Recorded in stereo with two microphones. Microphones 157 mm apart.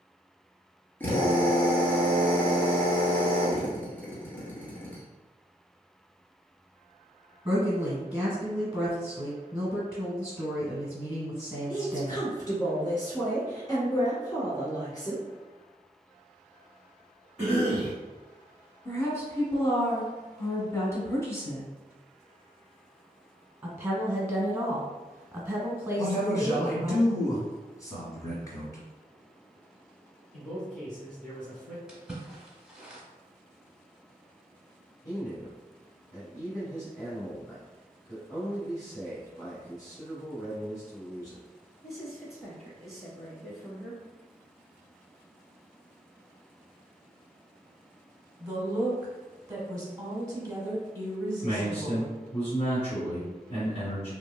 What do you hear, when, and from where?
1.0 s a drill: 10° left (ahead or behind), 1.3 m
7.5 s a woman speaking: 20° right (ahead or behind), 1.4 m
11.7 s a woman speaking: 25° left (ahead or behind), 1.3 m
17.4 s a cough: 10° right (ahead or behind), 1.6 m
18.9 s a woman speaking: 20° left (ahead or behind), 1.2 m
23.6 s a woman speaking: 15° right (ahead or behind), 1.2 m
26.0 s a man speaking: 25° left (ahead or behind), 1.1 m
30.3 s a man speaking: 5° left (ahead or behind), 1.4 m
31.9 s a splash: 5° right (ahead or behind), 1.1 m
35.0 s a man speaking: 25° left (ahead or behind), 1.4 m
41.8 s a woman speaking: centre (ahead or behind), 1.9 m
48.4 s a woman speaking: 20° right (ahead or behind), 1.1 m
51.4 s a man speaking: 35° left (ahead or behind), 1.8 m